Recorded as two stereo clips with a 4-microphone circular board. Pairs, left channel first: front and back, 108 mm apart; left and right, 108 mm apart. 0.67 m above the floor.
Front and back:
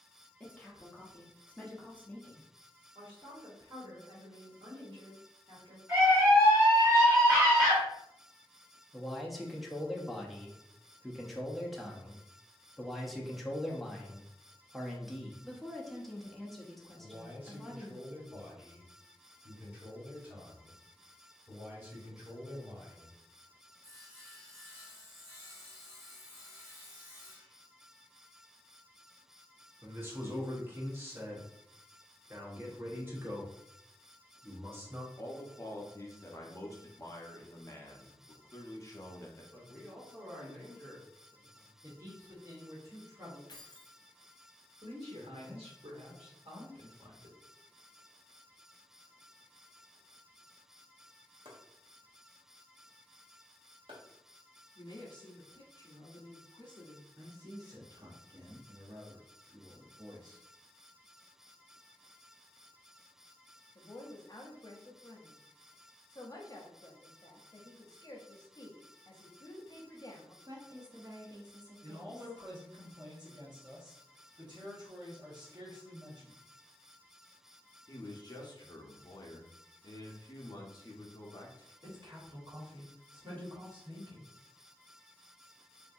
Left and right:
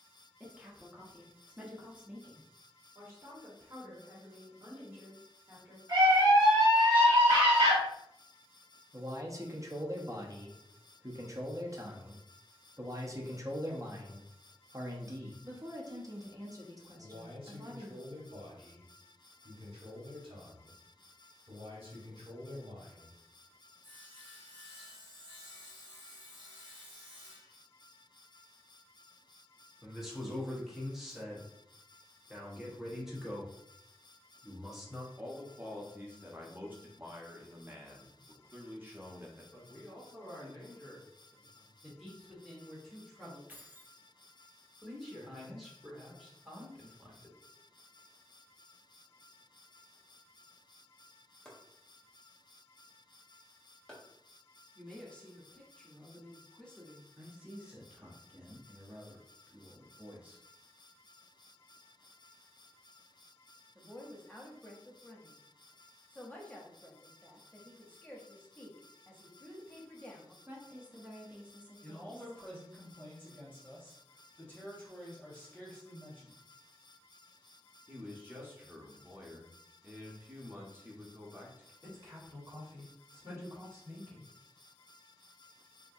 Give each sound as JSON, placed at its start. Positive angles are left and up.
{"t": 0.4, "sound": "a woman speaking", "azimuth_deg": -35, "distance_m": 0.7}
{"t": 3.0, "sound": "a woman speaking", "azimuth_deg": -155, "distance_m": 1.4}
{"t": 5.9, "sound": "a scream", "azimuth_deg": -120, "distance_m": 1.7}
{"t": 8.9, "sound": "a man speaking", "azimuth_deg": -90, "distance_m": 0.6}
{"t": 15.4, "sound": "a woman speaking", "azimuth_deg": -85, "distance_m": 0.6}
{"t": 17.0, "sound": "a man speaking", "azimuth_deg": -105, "distance_m": 1.4}
{"t": 23.8, "sound": "sawing", "azimuth_deg": -120, "distance_m": 1.3}
{"t": 29.8, "sound": "a man speaking", "azimuth_deg": -175, "distance_m": 0.9}
{"t": 35.2, "sound": "a man speaking", "azimuth_deg": -30, "distance_m": 0.6}
{"t": 39.5, "sound": "a man speaking", "azimuth_deg": 60, "distance_m": 1.2}
{"t": 41.8, "sound": "a man speaking", "azimuth_deg": 175, "distance_m": 0.8}
{"t": 43.5, "sound": "keys jangling", "azimuth_deg": -20, "distance_m": 0.5}
{"t": 44.8, "sound": "a man speaking", "azimuth_deg": 180, "distance_m": 1.5}
{"t": 51.5, "sound": "chopping", "azimuth_deg": 170, "distance_m": 1.0}
{"t": 54.8, "sound": "a woman speaking", "azimuth_deg": 15, "distance_m": 0.9}
{"t": 57.2, "sound": "a man speaking", "azimuth_deg": -160, "distance_m": 1.0}
{"t": 63.8, "sound": "a woman speaking", "azimuth_deg": 25, "distance_m": 0.8}
{"t": 70.5, "sound": "a woman speaking", "azimuth_deg": -160, "distance_m": 0.8}
{"t": 71.8, "sound": "a man speaking", "azimuth_deg": 160, "distance_m": 1.0}
{"t": 77.9, "sound": "a man speaking", "azimuth_deg": -25, "distance_m": 0.7}
{"t": 81.8, "sound": "a woman speaking", "azimuth_deg": -145, "distance_m": 1.3}